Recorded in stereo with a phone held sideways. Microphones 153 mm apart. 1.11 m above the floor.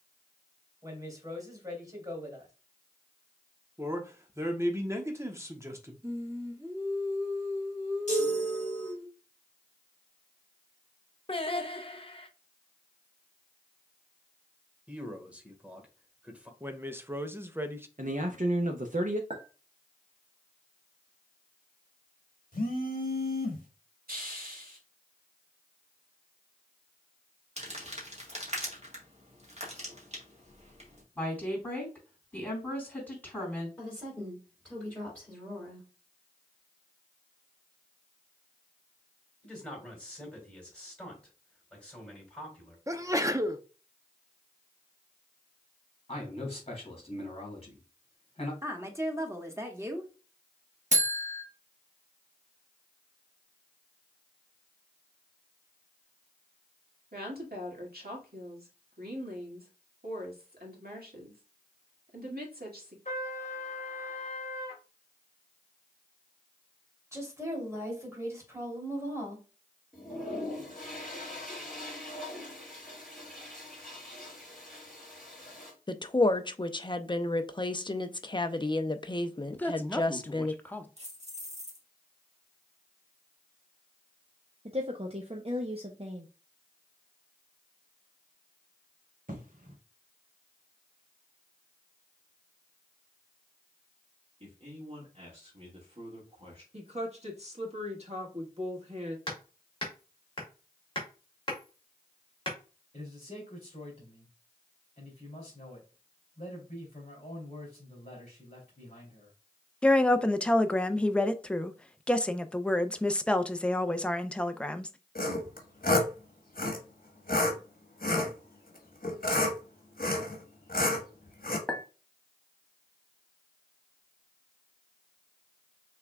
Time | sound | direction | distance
0.8 | a woman speaking | 25° right (ahead or behind) | 2.5 m
3.8 | a man speaking | 20° right (ahead or behind) | 1.0 m
6.0 | singing | 20° right (ahead or behind) | 1.2 m
8.1 | a chime | 45° left (ahead or behind) | 3 m
11.3 | singing | 35° left (ahead or behind) | 0.6 m
14.9 | a man speaking | 10° right (ahead or behind) | 1.3 m
16.6 | a woman speaking | 15° right (ahead or behind) | 0.6 m
18.0 | a man speaking | 55° right (ahead or behind) | 0.6 m
19.3 | a clink | 45° right (ahead or behind) | 1.2 m
22.5 | a phone buzzing | 65° left (ahead or behind) | 1.4 m
24.1 | a hiss | 75° right (ahead or behind) | 2 m
27.6 | crumpling | 45° right (ahead or behind) | 1.9 m
31.1 | a woman speaking | 10° left (ahead or behind) | 3.5 m
33.8 | a woman speaking | 5° left (ahead or behind) | 3.5 m
39.4 | a man speaking | 5° left (ahead or behind) | 3.5 m
42.9 | a sneeze | 20° right (ahead or behind) | 0.5 m
46.1 | a man speaking | 40° left (ahead or behind) | 3 m
48.6 | a woman speaking | 15° right (ahead or behind) | 1.2 m
50.9 | a buzzer | 50° right (ahead or behind) | 0.9 m
57.1 | a woman speaking | 85° right | 1.9 m
63.0 | a trumpet | 55° left (ahead or behind) | 2.5 m
67.1 | a woman speaking | 20° right (ahead or behind) | 2.5 m
69.9 | a toilet flushing | centre (ahead or behind) | 4 m
75.9 | a woman speaking | 30° left (ahead or behind) | 0.5 m
79.5 | a woman speaking | 10° left (ahead or behind) | 0.7 m
81.0 | keys jangling | 45° right (ahead or behind) | 1.2 m
84.7 | a woman speaking | 40° right (ahead or behind) | 0.7 m
89.3 | an explosion | 65° right (ahead or behind) | 1.6 m
94.4 | a man speaking | 40° right (ahead or behind) | 1.7 m
96.7 | a woman speaking | 45° right (ahead or behind) | 1.6 m
99.3 | hammering | 35° left (ahead or behind) | 2 m
102.9 | a man speaking | 45° left (ahead or behind) | 2.5 m
109.8 | a woman speaking | 5° left (ahead or behind) | 0.5 m
115.2 | sawing | 70° left (ahead or behind) | 1.3 m
121.7 | a clink | centre (ahead or behind) | 1.4 m